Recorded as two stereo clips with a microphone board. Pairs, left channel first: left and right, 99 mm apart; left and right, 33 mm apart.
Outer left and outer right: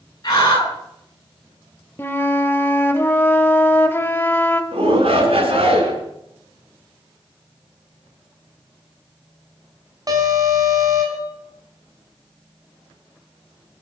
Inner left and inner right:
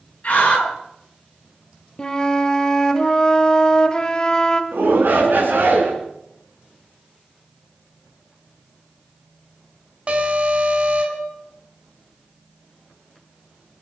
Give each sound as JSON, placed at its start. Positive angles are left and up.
{"t": 0.2, "sound": "a scream", "side_deg": 40, "distance_m": 7.5}
{"t": 2.0, "sound": "a flute", "side_deg": 20, "distance_m": 1.2}
{"t": 4.7, "sound": "a shout", "side_deg": -70, "distance_m": 6.0}
{"t": 10.1, "sound": "an alarm", "side_deg": -40, "distance_m": 3.5}